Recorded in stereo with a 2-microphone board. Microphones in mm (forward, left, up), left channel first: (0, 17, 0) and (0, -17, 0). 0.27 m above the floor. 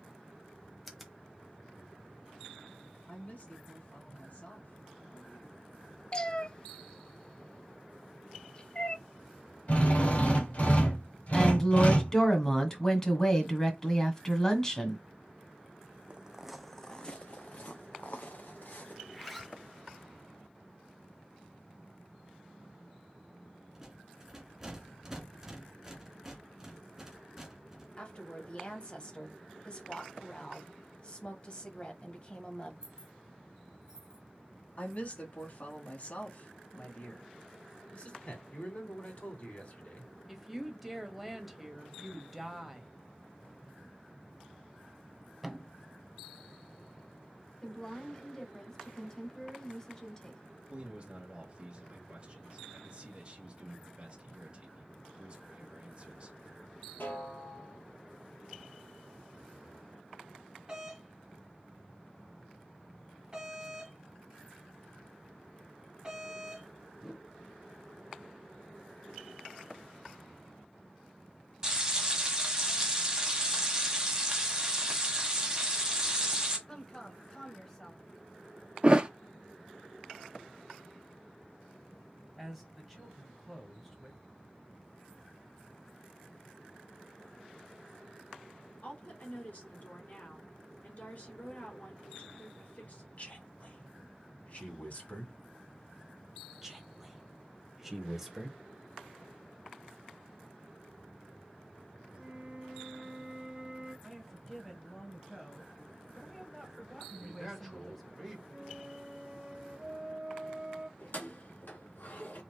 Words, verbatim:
I missed the profile myself. And Lord Dorimont went away directly after luncheon. Afterward, the ancestor, his flock corralled, smoked a cigarette and became a mud. I miss the poor fellow myself, my dear. Missus Pett, you remember what I told you yesterday? If you dare land here, you die. The blind indifference to contemporary usage and taste. Polina was not at all pleased with my questions. I could see that she was doing her best to irritate me with the gooseberry of her answers. As the children closed with... I'll put a notice in the door now, and Darcy wrote out one which could be fixed gently. She whispered. Gently. She whispered. I have forgiven long ago, but I have not forgotten the way some of those...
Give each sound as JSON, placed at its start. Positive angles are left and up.
{"t": 0.9, "sound": "a finger snap", "side_deg": 5, "distance_m": 1.1}
{"t": 3.1, "sound": "a woman speaking", "side_deg": 55, "distance_m": 2.5}
{"t": 6.1, "sound": "a cat meowing", "side_deg": 25, "distance_m": 0.5}
{"t": 9.7, "sound": "a drill", "side_deg": 50, "distance_m": 2.5}
{"t": 11.3, "sound": "a woman speaking", "side_deg": 20, "distance_m": 2.0}
{"t": 16.1, "sound": "footsteps", "side_deg": -35, "distance_m": 0.7}
{"t": 19.0, "sound": "a zipper", "side_deg": 5, "distance_m": 1.1}
{"t": 23.8, "sound": "a rattle", "side_deg": -10, "distance_m": 2.0}
{"t": 28.0, "sound": "a woman speaking", "side_deg": 35, "distance_m": 1.5}
{"t": 32.8, "sound": "keys jangling", "side_deg": -15, "distance_m": 2.5}
{"t": 34.8, "sound": "a woman speaking", "side_deg": 50, "distance_m": 2.0}
{"t": 37.9, "sound": "a man speaking", "side_deg": 50, "distance_m": 2.5}
{"t": 40.3, "sound": "a woman speaking", "side_deg": 0, "distance_m": 1.1}
{"t": 45.4, "sound": "a thud", "side_deg": 0, "distance_m": 0.7}
{"t": 47.6, "sound": "a woman speaking", "side_deg": 20, "distance_m": 1.5}
{"t": 50.7, "sound": "a man speaking", "side_deg": -25, "distance_m": 1.5}
{"t": 57.0, "sound": "a snare drum", "side_deg": 85, "distance_m": 1.6}
{"t": 60.7, "sound": "a doorbell", "side_deg": -25, "distance_m": 1.9}
{"t": 67.0, "sound": "a whoosh", "side_deg": 0, "distance_m": 2.5}
{"t": 71.6, "sound": "frying", "side_deg": -15, "distance_m": 1.8}
{"t": 76.7, "sound": "a woman speaking", "side_deg": 25, "distance_m": 1.1}
{"t": 78.8, "sound": "a thud", "side_deg": -35, "distance_m": 0.8}
{"t": 82.4, "sound": "a man speaking", "side_deg": 0, "distance_m": 1.7}
{"t": 88.8, "sound": "a woman speaking", "side_deg": 50, "distance_m": 3.0}
{"t": 93.2, "sound": "a man speaking", "side_deg": 50, "distance_m": 2.5}
{"t": 96.6, "sound": "a man speaking", "side_deg": -5, "distance_m": 1.1}
{"t": 102.1, "sound": "a flute", "side_deg": -30, "distance_m": 2.0}
{"t": 104.0, "sound": "a woman speaking", "side_deg": 5, "distance_m": 1.6}
{"t": 107.1, "sound": "a man speaking", "side_deg": 10, "distance_m": 2.0}
{"t": 108.5, "sound": "a flute", "side_deg": -35, "distance_m": 1.8}
{"t": 111.0, "sound": "keys jangling", "side_deg": 70, "distance_m": 1.8}